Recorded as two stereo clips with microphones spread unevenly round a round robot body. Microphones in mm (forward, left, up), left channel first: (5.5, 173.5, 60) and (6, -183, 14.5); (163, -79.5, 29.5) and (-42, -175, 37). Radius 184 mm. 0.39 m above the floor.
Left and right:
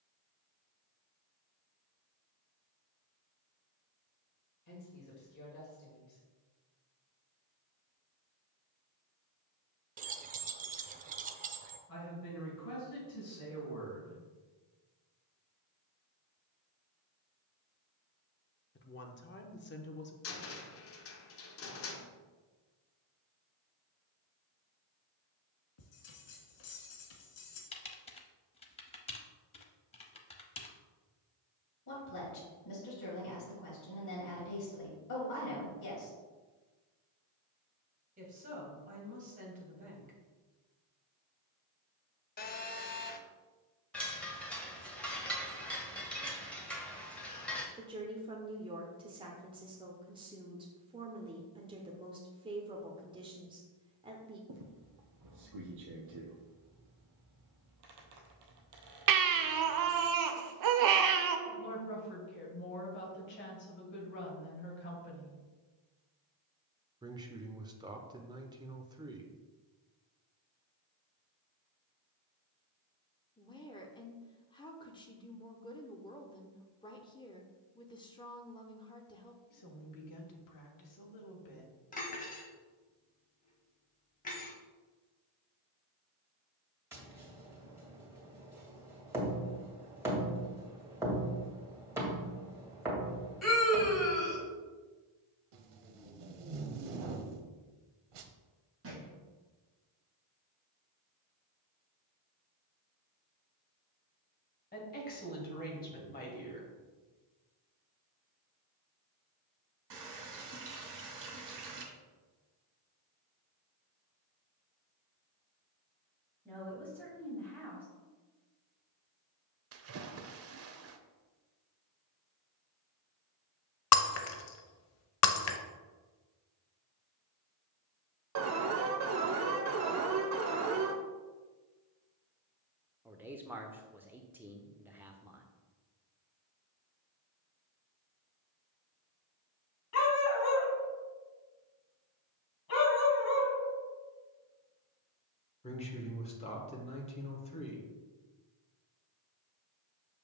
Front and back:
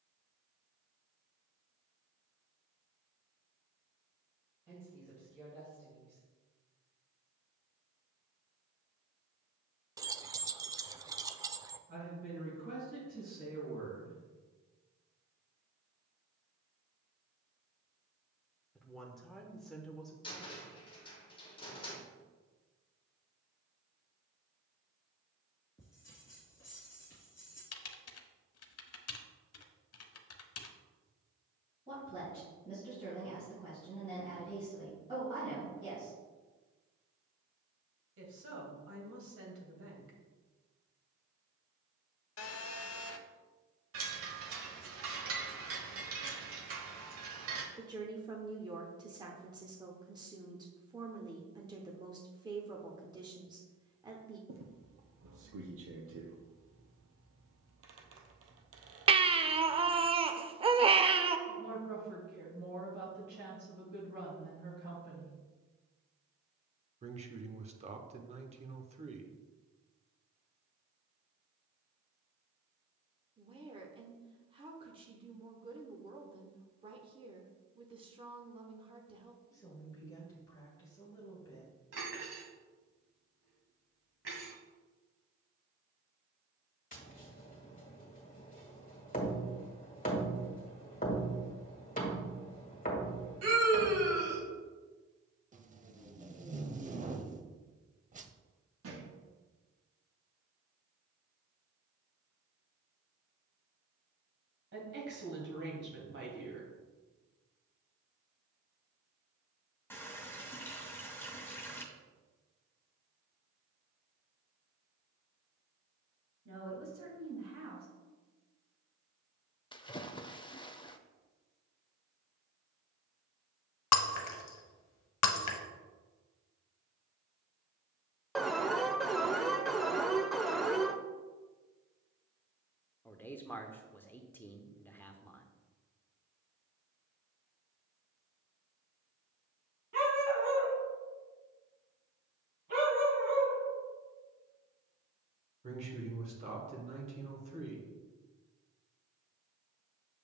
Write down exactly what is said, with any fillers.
Hence these obscure destinies. I have been requested to say a word. At one time, the center was What pledge? Mister Sterling asked the question and then added hastily, "Oh, I know, yes." If so, I must send to the bank. The journey from New York to San Francisco consumed, formerly under the most favorable conditions, at least. Squeaky chair, too. Lord Rufford cared more about the chance of a good run than her company. Ring shooting was stopped in nineteen oh three. Where and how could she do more good in the world than right here, with a strong, loving heart to help? He's only begun to practice a little bit. An excellent arrangement, my dear. No, it was certainly in the house. Our day's march was eighteen and a half miles. Ring shooting was stopped in nineteen oh three.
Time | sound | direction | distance
4.7 | a woman speaking | 125° left | 2 m
10.0 | keys jangling | 90° right | 0.5 m
11.9 | a man speaking | 140° left | 3.5 m
18.8 | a woman speaking | 110° left | 0.8 m
20.2 | a cupboard door | 65° left | 1.0 m
25.8 | a bell | 105° left | 1.5 m
27.7 | typing on a keyboard | 15° left | 0.8 m
31.9 | a woman speaking | 130° left | 2.5 m
38.2 | a woman speaking | 155° right | 2.5 m
42.4 | a phone buzzing | 20° left | 0.7 m
43.9 | a chime | straight behind | 1.0 m
47.8 | a woman speaking | 110° right | 1.0 m
54.5 | a squeak | 135° right | 1.5 m
59.1 | a baby crying | 90° right | 0.7 m
61.5 | a woman speaking | 150° left | 2 m
67.0 | a man speaking | 140° right | 0.8 m
73.4 | a woman speaking | 165° left | 0.9 m
79.5 | a woman speaking | 95° left | 1.4 m
81.9 | cutlery clinking | 160° left | 1.7 m
86.9 | tapping | 15° right | 2 m
93.4 | a scream | 175° right | 2.5 m
95.5 | tape being pulled | 95° right | 0.9 m
98.8 | a thud | 145° right | 3 m
104.7 | a woman speaking | 160° left | 1.9 m
109.9 | a running tap | 55° right | 1.9 m
116.5 | a woman speaking | straight behind | 2.5 m
119.7 | a splash | 45° right | 0.7 m
123.9 | breaking glass | 40° left | 0.6 m
128.3 | an alarm | 65° right | 1.0 m
133.1 | a man speaking | 35° right | 0.8 m
139.9 | a dog barking | 140° left | 1.6 m
145.6 | a man speaking | 160° left | 1.5 m